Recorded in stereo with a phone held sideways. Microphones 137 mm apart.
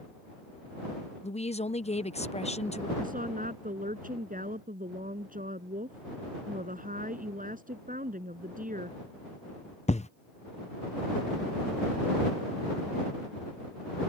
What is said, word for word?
Louise only gave expression to her. He saw not the lurching gallop of the long-jawed wolf, nor the high, elastic bounding of the deer.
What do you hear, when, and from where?
1.2 s a woman speaking: 50° left (ahead or behind)
3.0 s a woman speaking: 85° right
9.9 s an explosion: 55° left (ahead or behind)